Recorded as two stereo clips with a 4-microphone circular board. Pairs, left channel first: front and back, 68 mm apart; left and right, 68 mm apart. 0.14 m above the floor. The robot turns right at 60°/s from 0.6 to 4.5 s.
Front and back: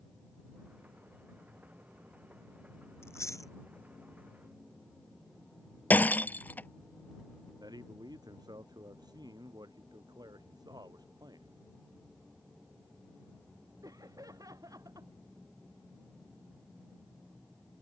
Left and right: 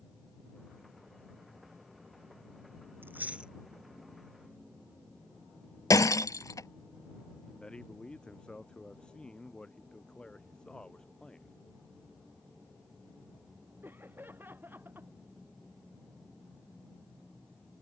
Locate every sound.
3.0 s chewing: 45° right; by 3.5 s 15° right
5.9 s breaking glass: 65° left
7.6 s a man speaking: 165° left
13.8 s laughter: 150° right